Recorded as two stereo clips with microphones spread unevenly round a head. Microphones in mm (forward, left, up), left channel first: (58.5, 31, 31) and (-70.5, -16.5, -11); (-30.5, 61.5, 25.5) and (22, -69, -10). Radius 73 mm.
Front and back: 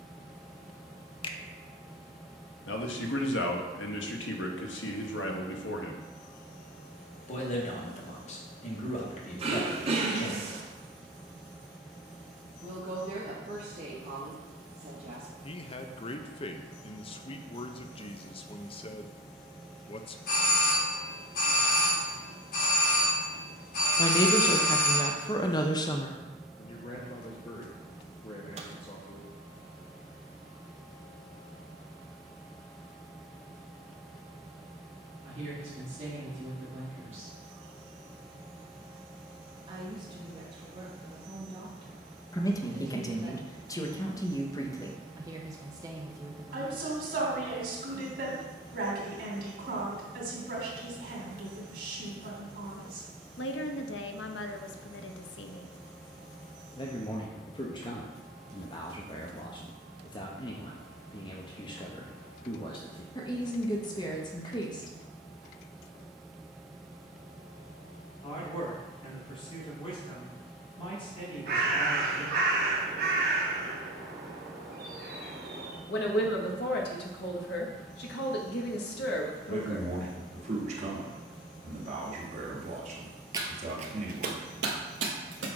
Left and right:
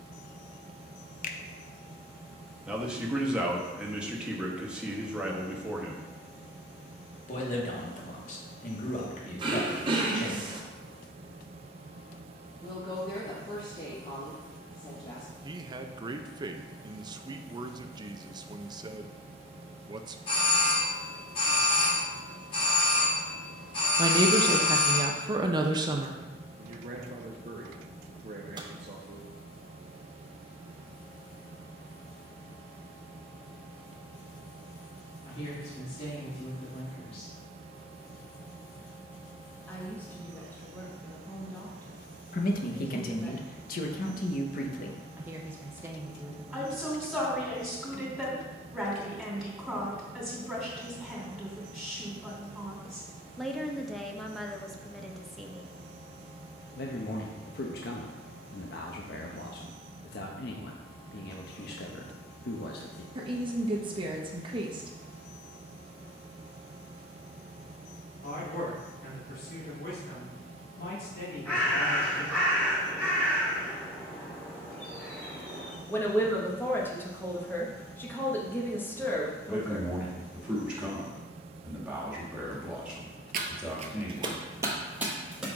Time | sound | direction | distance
1.2 | a finger snap | 80° left | 0.7 m
2.7 | a man speaking | 10° left | 1.0 m
7.3 | a man speaking | 65° left | 1.6 m
9.4 | throat clearing | 120° right | 1.2 m
12.6 | a woman speaking | 170° left | 1.5 m
15.4 | a man speaking | 40° right | 0.5 m
20.3 | a doorbell | 50° left | 2.5 m
24.0 | a woman speaking | 55° right | 0.6 m
26.6 | a man speaking | 40° right | 0.8 m
28.6 | a microwave | 125° right | 0.9 m
35.2 | a woman speaking | 165° left | 2 m
39.7 | a woman speaking | 155° right | 1.2 m
42.3 | a man speaking | 95° left | 1.0 m
45.2 | a woman speaking | 125° right | 0.8 m
46.5 | a woman speaking | 155° right | 3 m
53.4 | a woman speaking | 15° left | 0.7 m
56.8 | a man speaking | 85° left | 0.7 m
63.1 | a woman speaking | 50° right | 1.1 m
68.2 | a man speaking | 80° left | 3 m
71.5 | a bird | 160° right | 2 m
75.9 | a woman speaking | 25° left | 1.3 m
79.5 | a man speaking | 140° right | 1.9 m
83.3 | footsteps | 80° right | 1.1 m